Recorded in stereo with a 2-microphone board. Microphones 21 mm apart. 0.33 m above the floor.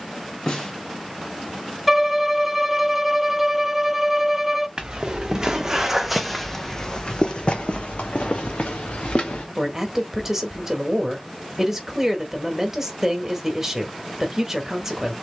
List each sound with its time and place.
0.5 s a snare drum: 40° left (ahead or behind), 1.9 m
1.9 s a violin: 15° right (ahead or behind), 0.5 m
4.8 s footsteps: 25° right (ahead or behind), 1.3 m; by 9.4 s 80° left, 1.7 m
9.6 s a man speaking: 15° right (ahead or behind), 1.6 m